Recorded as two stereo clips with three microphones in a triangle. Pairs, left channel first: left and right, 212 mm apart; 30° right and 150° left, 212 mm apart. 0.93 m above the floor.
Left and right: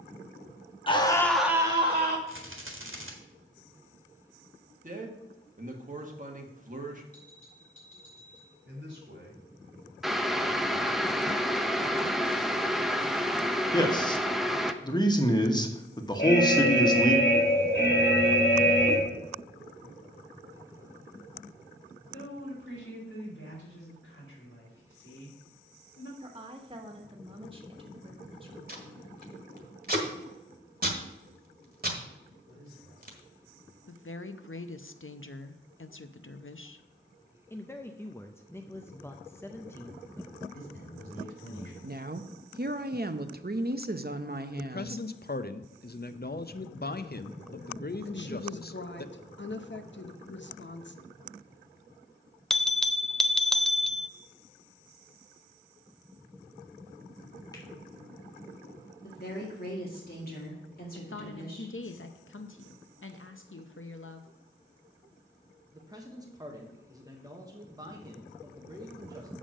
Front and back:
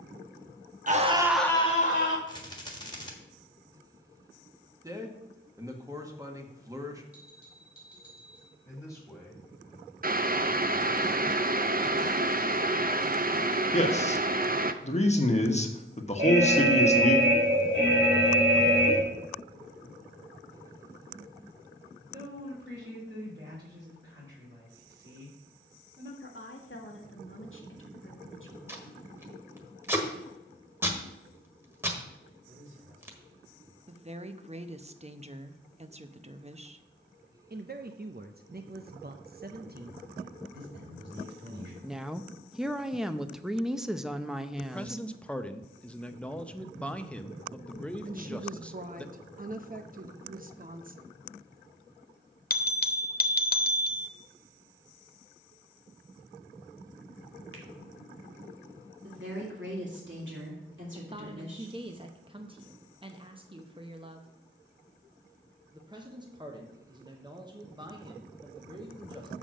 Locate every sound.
0.9 s a scream: 140° left, 1.0 m; by 2.2 s 40° right, 1.3 m
2.3 s a rattle: 100° right, 1.6 m
4.8 s a man speaking: 135° right, 1.5 m
7.1 s a bell: 145° left, 3 m
8.7 s a man speaking: 120° right, 2.5 m
10.0 s boiling: straight behind, 0.5 m
13.7 s a man speaking: 20° left, 1.2 m
16.2 s an alarm: 125° left, 2.5 m
22.1 s a woman speaking: 120° left, 3 m
26.2 s a woman speaking: 25° right, 1.7 m
28.7 s tape being pulled: 130° right, 1.5 m
32.5 s a man speaking: 135° left, 4 m
33.9 s a woman speaking: 95° left, 0.6 m
37.5 s a man speaking: 165° left, 0.5 m
40.5 s a man speaking: 115° left, 3.5 m
41.8 s a woman speaking: 125° right, 0.6 m
44.5 s a man speaking: 55° left, 0.5 m
48.0 s a woman speaking: 110° left, 0.8 m
52.5 s a bell: straight ahead, 0.5 m
57.5 s a finger snap: 160° left, 1.7 m
59.0 s a woman speaking: 130° left, 2.5 m
61.0 s a woman speaking: 90° left, 0.6 m
65.7 s a man speaking: 150° right, 1.1 m